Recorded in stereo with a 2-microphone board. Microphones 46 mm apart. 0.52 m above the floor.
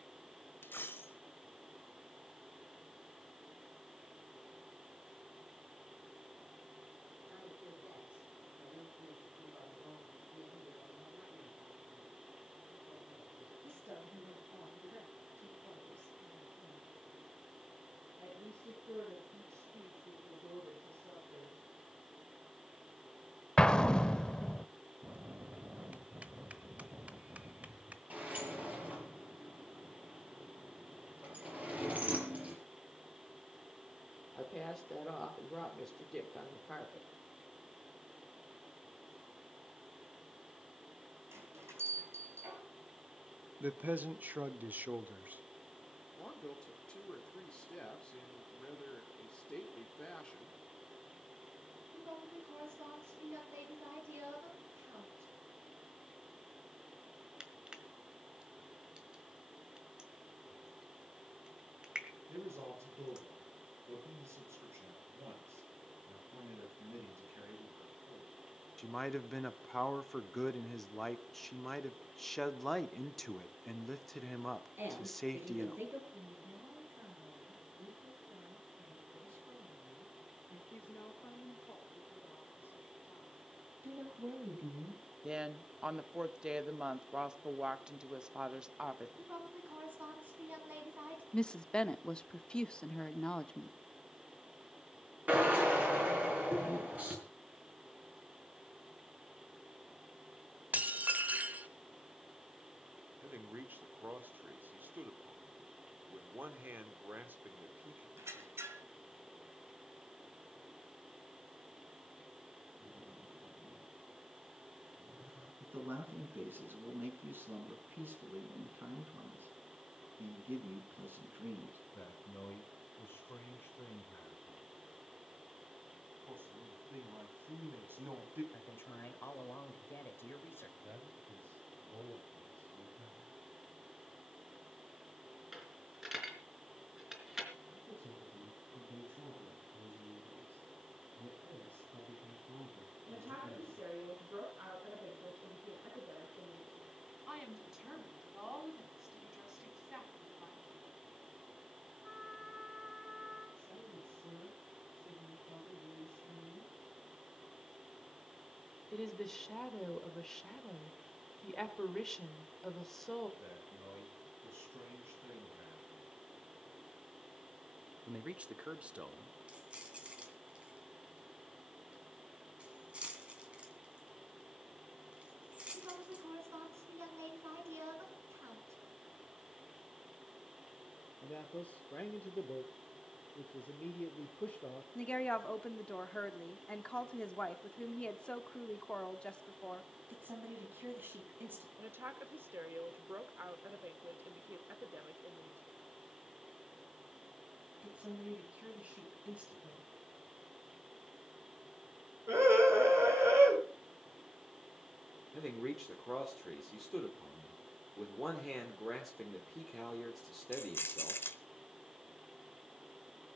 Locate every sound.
0.6 s a dropped coin: 55° left (ahead or behind), 1.2 m
7.2 s a woman speaking: 35° right (ahead or behind), 9.5 m
13.6 s a woman speaking: 55° right (ahead or behind), 8.5 m
18.2 s a woman speaking: 80° right, 8.5 m
23.6 s an explosion: 20° left (ahead or behind), 0.5 m
25.0 s a bell: 35° right (ahead or behind), 1.0 m
28.1 s a sliding door: 35° right (ahead or behind), 5 m
34.4 s a woman speaking: 10° left (ahead or behind), 1.7 m
41.3 s a bell: 75° right (ahead or behind), 4 m
43.6 s a man speaking: 40° right (ahead or behind), 0.8 m
46.1 s a man speaking: 20° left (ahead or behind), 1.5 m
51.9 s a woman speaking: 60° right (ahead or behind), 9.5 m
57.4 s crushing: 20° right (ahead or behind), 1.9 m
62.3 s a man speaking: 75° right (ahead or behind), 8 m
68.8 s a man speaking: 5° left (ahead or behind), 0.9 m
74.8 s a woman speaking: 55° right (ahead or behind), 7 m
76.1 s a woman speaking: 60° right (ahead or behind), 8.5 m
80.7 s a woman speaking: 55° left (ahead or behind), 2.5 m
83.8 s a woman speaking: 50° right (ahead or behind), 2.5 m
85.2 s a woman speaking: 15° right (ahead or behind), 0.7 m
89.2 s a woman speaking: 40° right (ahead or behind), 4.5 m
91.3 s a woman speaking: 20° left (ahead or behind), 0.6 m
95.3 s a drill: 35° right (ahead or behind), 5.5 m
100.7 s dishes clattering: 40° right (ahead or behind), 1.1 m
103.2 s a man speaking: 45° right (ahead or behind), 1.4 m
108.2 s a squeak: 80° right, 2.0 m
112.8 s a zipper: 50° right (ahead or behind), 5.5 m
115.6 s a man speaking: 50° right (ahead or behind), 4.5 m
121.9 s a man speaking: 60° left (ahead or behind), 2.5 m
126.3 s a man speaking: 50° right (ahead or behind), 3 m
128.5 s a man speaking: 55° left (ahead or behind), 2.5 m
130.8 s a man speaking: 60° right (ahead or behind), 3 m
135.5 s a dropped coin: 10° right (ahead or behind), 3.5 m
137.7 s a man speaking: 50° right (ahead or behind), 8 m
143.1 s a woman speaking: 65° right (ahead or behind), 5 m
147.3 s a woman speaking: 15° right (ahead or behind), 4.5 m
152.0 s a trumpet: 20° right (ahead or behind), 5 m
153.6 s a woman speaking: 50° right (ahead or behind), 10 m
158.9 s a woman speaking: 5° left (ahead or behind), 1.8 m
163.4 s a man speaking: 70° right (ahead or behind), 9.5 m
168.1 s a man speaking: 25° right (ahead or behind), 0.8 m
169.5 s keys jangling: 25° right (ahead or behind), 2.5 m
175.7 s a woman speaking: 80° right, 5 m
181.2 s a man speaking: 35° left (ahead or behind), 1.0 m
184.9 s a woman speaking: 25° left (ahead or behind), 1.2 m
190.1 s a woman speaking: 50° right (ahead or behind), 4 m
191.8 s a woman speaking: 55° right (ahead or behind), 1.4 m
197.8 s a woman speaking: 30° right (ahead or behind), 8 m
202.3 s a scream: 80° right, 7.5 m
205.3 s a man speaking: centre (ahead or behind), 1.8 m
210.5 s keys jangling: 55° left (ahead or behind), 1.3 m